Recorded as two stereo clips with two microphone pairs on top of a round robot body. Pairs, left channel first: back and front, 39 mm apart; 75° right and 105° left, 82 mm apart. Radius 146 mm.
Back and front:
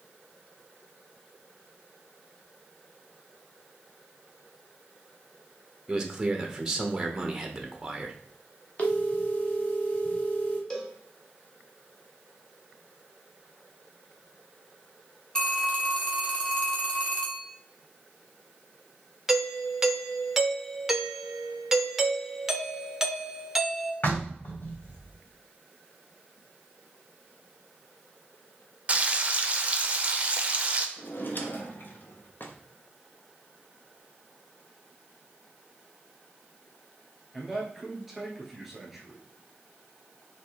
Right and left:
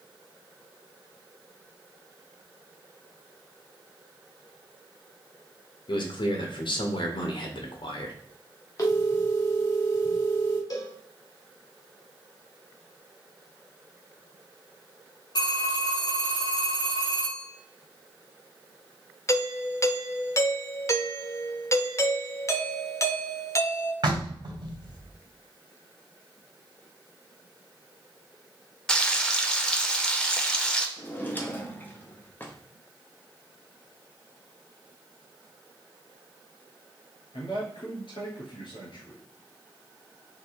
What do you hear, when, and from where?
5.9 s a man speaking: 85° right, 0.8 m
8.8 s a phone ringing: 125° right, 1.1 m
10.7 s a cowbell: 110° right, 1.5 m
15.3 s a phone ringing: 110° right, 1.1 m
19.3 s a doorbell: 75° right, 1.1 m
24.0 s knocking: 135° left, 2 m
28.9 s frying: 20° left, 0.9 m
31.0 s a drawer: 140° right, 0.8 m
37.3 s a man speaking: 95° right, 2.5 m